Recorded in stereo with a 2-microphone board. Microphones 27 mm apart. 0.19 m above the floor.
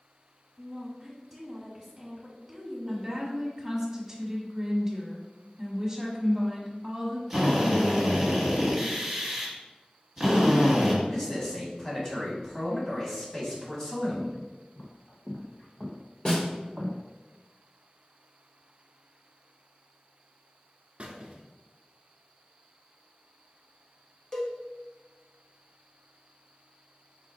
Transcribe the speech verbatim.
Well, I do not understand. What do you mean? A badly constituted grandeur, in which are combined all the... Is this a planetary probe or a spaceport saloon?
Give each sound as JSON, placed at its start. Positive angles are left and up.
{"t": 0.6, "sound": "a woman speaking", "side_deg": -5, "distance_m": 1.5}
{"t": 2.9, "sound": "a woman speaking", "side_deg": -25, "distance_m": 1.1}
{"t": 7.3, "sound": "a drill", "side_deg": -15, "distance_m": 1.2}
{"t": 11.1, "sound": "a man speaking", "side_deg": 15, "distance_m": 1.6}
{"t": 14.8, "sound": "footsteps", "side_deg": 40, "distance_m": 0.9}
{"t": 16.2, "sound": "a snare drum", "side_deg": 35, "distance_m": 1.8}
{"t": 21.0, "sound": "a squeak", "side_deg": -45, "distance_m": 0.6}
{"t": 24.3, "sound": "a cowbell", "side_deg": 25, "distance_m": 0.8}